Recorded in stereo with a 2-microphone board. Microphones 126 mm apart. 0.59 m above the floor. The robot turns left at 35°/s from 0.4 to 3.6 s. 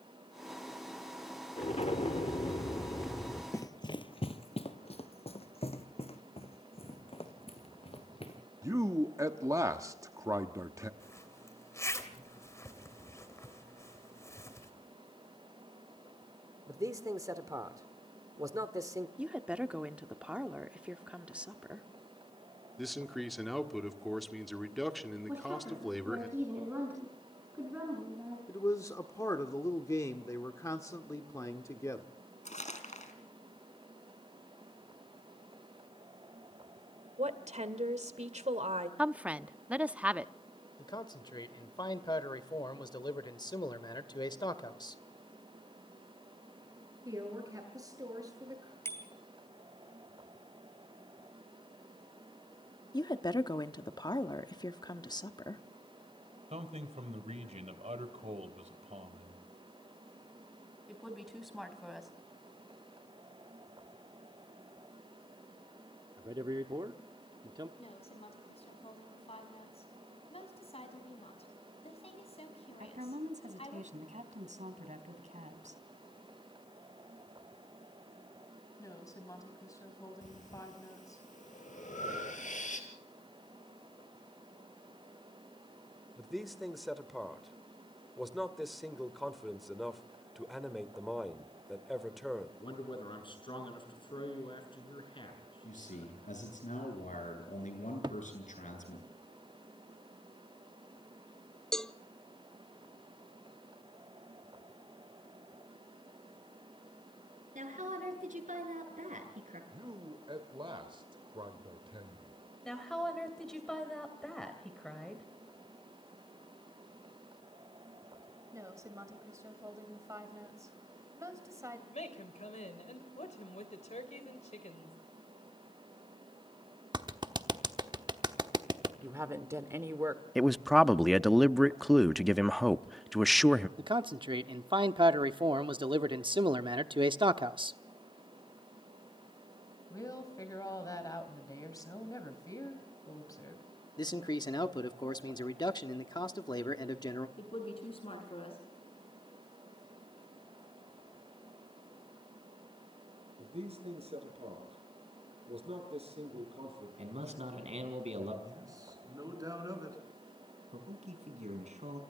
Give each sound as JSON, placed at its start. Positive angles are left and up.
{"t": 1.6, "sound": "an explosion", "azimuth_deg": 90, "distance_m": 1.4}
{"t": 3.5, "sound": "running footsteps", "side_deg": 25, "distance_m": 0.6}
{"t": 8.6, "sound": "a man speaking", "side_deg": -25, "distance_m": 1.1}
{"t": 11.0, "sound": "a zipper", "side_deg": 25, "distance_m": 3.0}
{"t": 16.7, "sound": "a man speaking", "side_deg": -25, "distance_m": 1.5}
{"t": 19.2, "sound": "a woman speaking", "side_deg": -10, "distance_m": 1.2}
{"t": 22.8, "sound": "a man speaking", "side_deg": 0, "distance_m": 1.7}
{"t": 25.3, "sound": "a woman speaking", "side_deg": -15, "distance_m": 5.5}
{"t": 28.5, "sound": "a man speaking", "side_deg": 25, "distance_m": 1.2}
{"t": 32.5, "sound": "crumpling", "side_deg": 70, "distance_m": 4.5}
{"t": 37.2, "sound": "a woman speaking", "side_deg": -65, "distance_m": 2.0}
{"t": 39.0, "sound": "a woman speaking", "side_deg": -10, "distance_m": 0.6}
{"t": 40.8, "sound": "a man speaking", "side_deg": 35, "distance_m": 1.7}
{"t": 47.0, "sound": "a woman speaking", "side_deg": -25, "distance_m": 9.0}
{"t": 48.9, "sound": "a bicycle bell", "side_deg": 20, "distance_m": 2.5}
{"t": 52.9, "sound": "a woman speaking", "side_deg": 35, "distance_m": 1.1}
{"t": 56.5, "sound": "a man speaking", "side_deg": -65, "distance_m": 3.5}
{"t": 60.9, "sound": "a woman speaking", "side_deg": 0, "distance_m": 4.0}
{"t": 66.2, "sound": "a man speaking", "side_deg": -35, "distance_m": 1.0}
{"t": 67.8, "sound": "a woman speaking", "side_deg": 50, "distance_m": 5.5}
{"t": 72.8, "sound": "a woman speaking", "side_deg": -75, "distance_m": 3.5}
{"t": 78.8, "sound": "a woman speaking", "side_deg": 30, "distance_m": 4.5}
{"t": 80.2, "sound": "breathing", "side_deg": 85, "distance_m": 3.5}
{"t": 86.2, "sound": "a man speaking", "side_deg": 0, "distance_m": 1.7}
{"t": 92.6, "sound": "a man speaking", "side_deg": 45, "distance_m": 7.0}
{"t": 95.6, "sound": "a man speaking", "side_deg": 85, "distance_m": 9.0}
{"t": 98.0, "sound": "a cupboard door", "side_deg": -35, "distance_m": 0.5}
{"t": 101.7, "sound": "a cowbell", "side_deg": 5, "distance_m": 0.6}
{"t": 107.5, "sound": "a woman speaking", "side_deg": -85, "distance_m": 8.5}
{"t": 109.7, "sound": "a man speaking", "side_deg": -40, "distance_m": 2.0}
{"t": 112.7, "sound": "a woman speaking", "side_deg": 5, "distance_m": 2.5}
{"t": 118.5, "sound": "a woman speaking", "side_deg": -25, "distance_m": 2.5}
{"t": 121.9, "sound": "a woman speaking", "side_deg": 65, "distance_m": 3.0}
{"t": 126.9, "sound": "a clap", "side_deg": -35, "distance_m": 1.1}
{"t": 129.0, "sound": "a woman speaking", "side_deg": -20, "distance_m": 1.7}
{"t": 130.3, "sound": "a man speaking", "side_deg": 0, "distance_m": 0.5}
{"t": 133.8, "sound": "a man speaking", "side_deg": -40, "distance_m": 1.0}
{"t": 139.9, "sound": "a woman speaking", "side_deg": 25, "distance_m": 3.5}
{"t": 144.0, "sound": "a man speaking", "side_deg": 35, "distance_m": 1.3}
{"t": 147.4, "sound": "a woman speaking", "side_deg": 50, "distance_m": 8.0}
{"t": 153.4, "sound": "a man speaking", "side_deg": -55, "distance_m": 7.5}
{"t": 157.0, "sound": "a man speaking", "side_deg": -60, "distance_m": 5.5}
{"t": 158.4, "sound": "a man speaking", "side_deg": -30, "distance_m": 8.5}
{"t": 160.7, "sound": "a man speaking", "side_deg": -70, "distance_m": 6.0}